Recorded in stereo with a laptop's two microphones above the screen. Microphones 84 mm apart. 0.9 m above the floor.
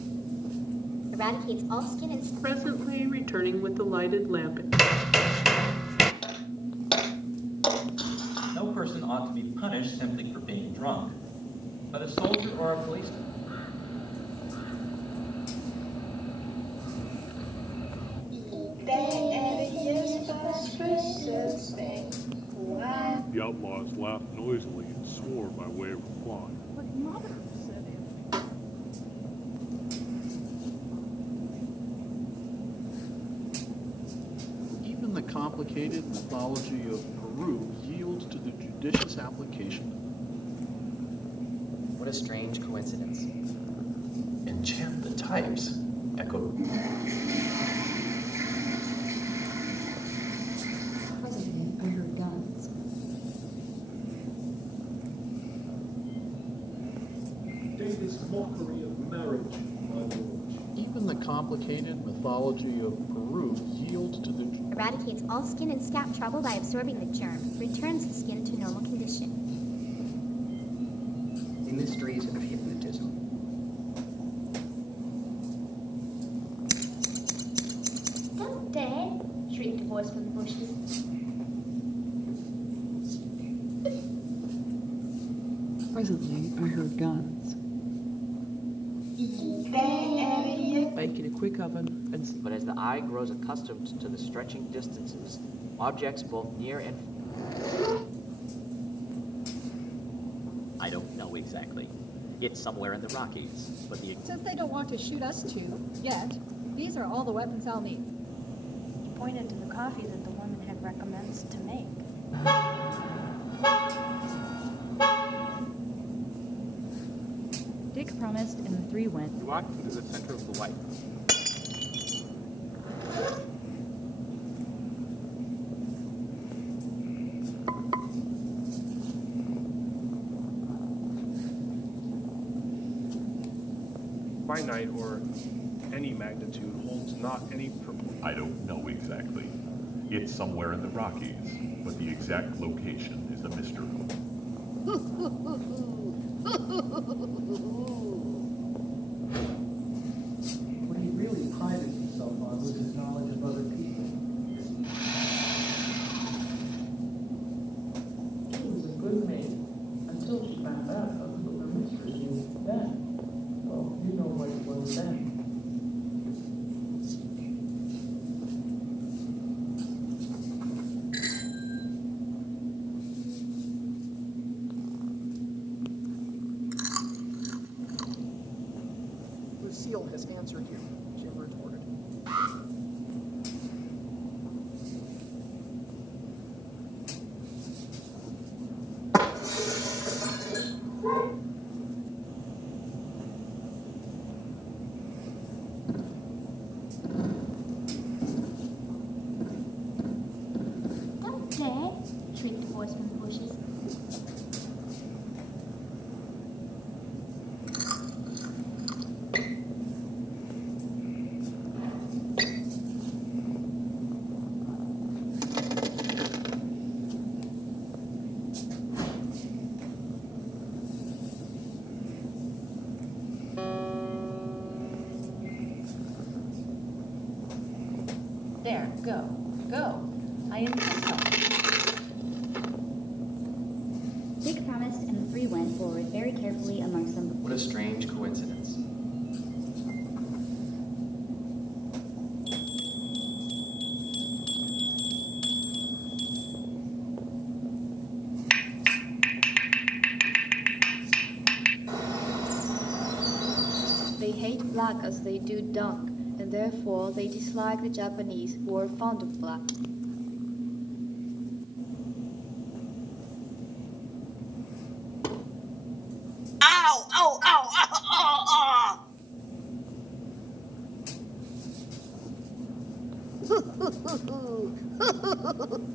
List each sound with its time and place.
1.1 s a woman speaking: 65° right (ahead or behind), 3 m
2.4 s a woman speaking: 40° right (ahead or behind), 3.5 m
4.7 s hammering: 5° right (ahead or behind), 0.8 m
6.2 s breaking glass: 10° left (ahead or behind), 6.5 m
8.5 s a man speaking: 20° right (ahead or behind), 6 m
12.2 s breathing: 20° left (ahead or behind), 2 m
18.3 s singing: 65° right (ahead or behind), 2.0 m
23.3 s a man speaking: 20° left (ahead or behind), 0.6 m
26.8 s a woman speaking: 20° right (ahead or behind), 1.5 m
28.3 s a pop: 50° right (ahead or behind), 1.0 m
34.8 s a man speaking: 10° right (ahead or behind), 1.3 m
38.9 s a splash: 10° left (ahead or behind), 0.5 m
42.0 s a man speaking: 45° left (ahead or behind), 2 m
44.5 s a man speaking: 5° left (ahead or behind), 4 m
46.6 s a toilet flushing: 40° right (ahead or behind), 4 m
51.2 s a woman speaking: 50° right (ahead or behind), 4 m
57.8 s a man speaking: 65° right (ahead or behind), 10 m
60.8 s a man speaking: 60° left (ahead or behind), 1.0 m
64.7 s a woman speaking: 30° left (ahead or behind), 1.0 m
71.7 s a man speaking: 10° right (ahead or behind), 2.5 m
76.7 s scissors: 55° right (ahead or behind), 1.5 m
78.4 s a woman speaking: 80° right, 5 m
83.8 s a cowbell: 15° right (ahead or behind), 1.4 m
85.9 s a woman speaking: 10° right (ahead or behind), 0.7 m
89.2 s singing: 85° right, 4 m
91.0 s a woman speaking: 25° right (ahead or behind), 1.2 m
92.4 s a man speaking: 60° right (ahead or behind), 2.5 m
97.2 s a zipper: 40° left (ahead or behind), 9 m
100.8 s a man speaking: 50° left (ahead or behind), 0.8 m
104.2 s a woman speaking: 70° right (ahead or behind), 1.0 m
109.0 s a woman speaking: 45° right (ahead or behind), 2.5 m
112.3 s a car horn: 50° left (ahead or behind), 2.5 m
117.9 s a woman speaking: 5° right (ahead or behind), 0.5 m
119.4 s a man speaking: 35° right (ahead or behind), 1.1 m
121.3 s breaking glass: 50° right (ahead or behind), 1.3 m
122.7 s a zipper: 60° right (ahead or behind), 7 m
127.7 s frying: 60° right (ahead or behind), 0.7 m
134.5 s a man speaking: 10° left (ahead or behind), 1.1 m
138.2 s a man speaking: 35° right (ahead or behind), 1.8 m
144.9 s laughter: 60° right (ahead or behind), 1.2 m
149.2 s a whoosh: 25° left (ahead or behind), 5 m
150.9 s a man speaking: 60° right (ahead or behind), 5 m
154.8 s sawing: 15° right (ahead or behind), 7.5 m
158.5 s a woman speaking: 10° left (ahead or behind), 5.5 m
171.1 s a bicycle bell: 20° right (ahead or behind), 9.5 m
176.7 s chewing: 35° right (ahead or behind), 1.8 m
179.6 s a woman speaking: 55° right (ahead or behind), 1.8 m
182.3 s an alarm: 55° right (ahead or behind), 5 m
189.1 s breaking glass: 45° right (ahead or behind), 9 m
195.9 s a dropped coin: 5° left (ahead or behind), 10 m
201.2 s a woman speaking: 55° left (ahead or behind), 1.7 m
207.7 s chewing: 80° right, 2 m
209.3 s a squeak: 85° right, 2.5 m
215.4 s crushing: 55° right (ahead or behind), 1.3 m
218.9 s a whoosh: 30° right (ahead or behind), 7.5 m
223.6 s a guitar: 15° right (ahead or behind), 0.7 m
228.6 s a woman speaking: 75° right (ahead or behind), 4.5 m
230.7 s tearing paper: 25° right (ahead or behind), 0.8 m
234.4 s a woman speaking: 15° left (ahead or behind), 1.7 m
237.4 s a man speaking: 15° right (ahead or behind), 4 m
242.5 s a bell: 10° left (ahead or behind), 5 m
248.5 s a clap: 5° left (ahead or behind), 0.9 m
251.9 s a bird: 55° right (ahead or behind), 4.5 m
254.2 s a woman speaking: 70° right (ahead or behind), 1.9 m
259.7 s scissors: 60° left (ahead or behind), 1.0 m
265.2 s a thud: 35° left (ahead or behind), 1.7 m
266.6 s a shout: 5° right (ahead or behind), 0.5 m
273.5 s laughter: 40° right (ahead or behind), 0.7 m